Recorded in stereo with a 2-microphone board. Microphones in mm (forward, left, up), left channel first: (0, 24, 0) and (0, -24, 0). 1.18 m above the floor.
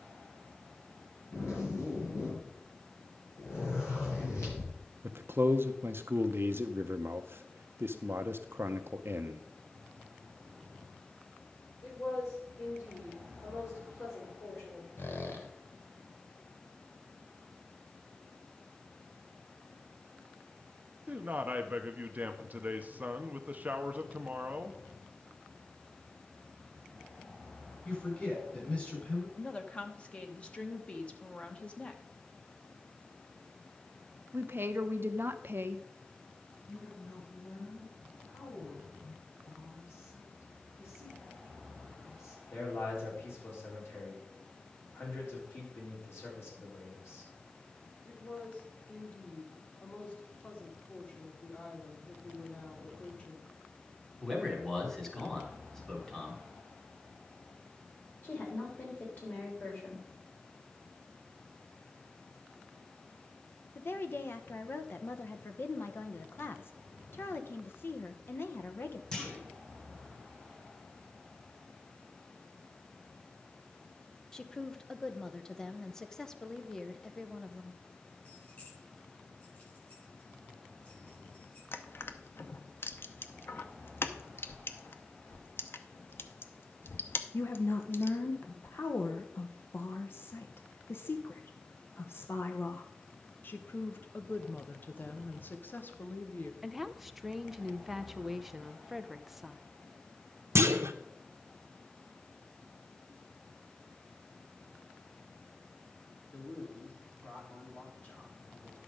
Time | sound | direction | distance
1.3 | a zipper | 70° left (ahead or behind) | 6.5 m
5.0 | a man speaking | 55° right (ahead or behind) | 0.5 m
11.8 | a woman speaking | 75° left (ahead or behind) | 3.5 m
15.0 | a squeak | 50° left (ahead or behind) | 1.5 m
21.1 | a man speaking | 35° right (ahead or behind) | 0.8 m
27.9 | a man speaking | 30° left (ahead or behind) | 5 m
29.4 | a woman speaking | 25° left (ahead or behind) | 1.2 m
34.3 | a woman speaking | 55° right (ahead or behind) | 0.6 m
36.7 | a woman speaking | 90° left | 5.5 m
42.5 | a man speaking | 60° left (ahead or behind) | 4 m
48.0 | a woman speaking | 30° left (ahead or behind) | 2 m
54.2 | a man speaking | 10° left (ahead or behind) | 2.5 m
58.2 | a woman speaking | 50° left (ahead or behind) | 3.5 m
63.8 | a woman speaking | 55° left (ahead or behind) | 0.8 m
69.1 | a clunk | 15° left (ahead or behind) | 1.9 m
74.3 | a woman speaking | 10° left (ahead or behind) | 0.8 m
78.2 | keys jangling | 35° left (ahead or behind) | 7 m
81.7 | crushing | 55° left (ahead or behind) | 0.7 m
87.3 | a woman speaking | 55° left (ahead or behind) | 0.8 m
93.4 | a woman speaking | 45° left (ahead or behind) | 1.1 m
96.6 | a woman speaking | 5° right (ahead or behind) | 0.6 m
100.5 | a clunk | 70° right (ahead or behind) | 0.8 m
106.3 | a man speaking | 35° left (ahead or behind) | 3 m